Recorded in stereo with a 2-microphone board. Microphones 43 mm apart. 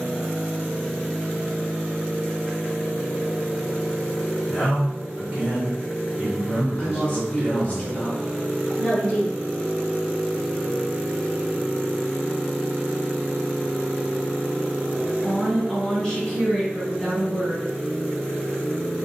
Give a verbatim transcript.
Now, again, you remember this little gentleman. No, indeed. On and on she carried her without a word.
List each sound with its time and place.
4.5 s a man speaking: 40° right (ahead or behind), 1.8 m
6.8 s a woman speaking: 30° left (ahead or behind), 1.2 m
8.7 s a woman speaking: 20° left (ahead or behind), 1.3 m
15.2 s a woman speaking: 10° left (ahead or behind), 1.2 m